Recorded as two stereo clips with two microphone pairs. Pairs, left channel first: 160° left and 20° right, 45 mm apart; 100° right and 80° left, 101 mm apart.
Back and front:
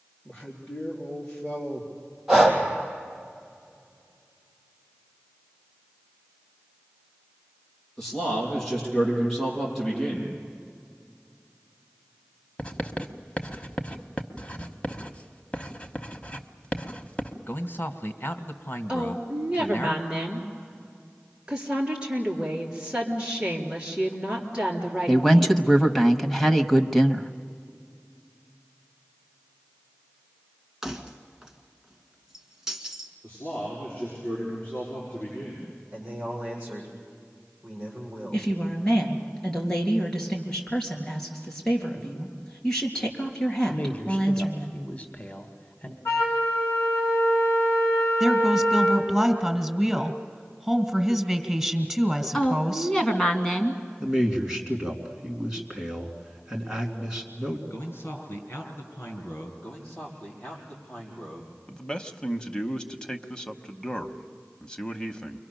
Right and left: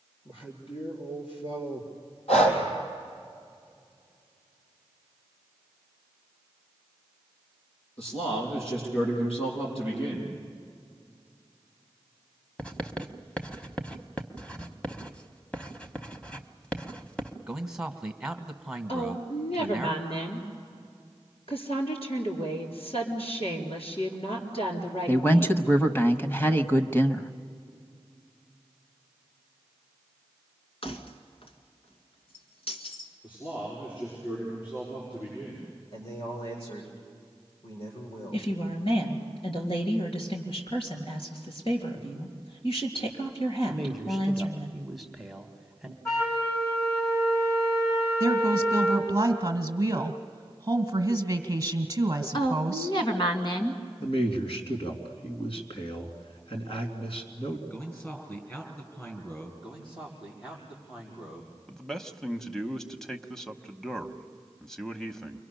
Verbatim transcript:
My dear old fellow. The Slav is just girding himself up to begin. Going softly out of the pine grove. Oh, never mind then. Cassandra turned away in sudden shame lest she had not done the right thing. They went to the riverbank and had a good dinner. The Slav is just girding himself up to begin. And they all answered, "We never will." If you are a man, and a lady or distinguished person asks this favor of you, you should take off your hat while answering them. He was pale and... There goes Gilbert Blythe on his wheel. Home for his vacation, too, I suppose. Oh, never mind then. The Major stood up. He was pale, and Agnes noted. Going softly out of the pine grove, going softly out of the pine grove. But the best thing to do is to take this up to Durham and see what he thinks.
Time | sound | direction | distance
0.2 | a man speaking | 130° right | 4.5 m
2.3 | breathing | 100° right | 4 m
8.0 | a man speaking | 120° right | 7.5 m
12.6 | writing | 170° right | 1.1 m
17.5 | a man speaking | 160° left | 1.3 m
18.9 | a woman speaking | 90° right | 3.5 m
25.1 | a woman speaking | 120° right | 1.0 m
30.8 | keys jangling | 100° right | 1.6 m
33.2 | a man speaking | 135° right | 6.5 m
35.9 | a man speaking | 85° right | 8 m
38.3 | a woman speaking | 120° right | 3.5 m
43.7 | a man speaking | 165° left | 1.3 m
46.0 | a flute | 165° right | 3.5 m
48.2 | a woman speaking | 45° left | 1.6 m
52.3 | a woman speaking | 120° right | 2 m
54.0 | a man speaking | 95° right | 3 m
57.7 | a man speaking | 165° right | 4.5 m
59.6 | a man speaking | 135° right | 6.5 m
61.7 | a man speaking | 175° right | 1.0 m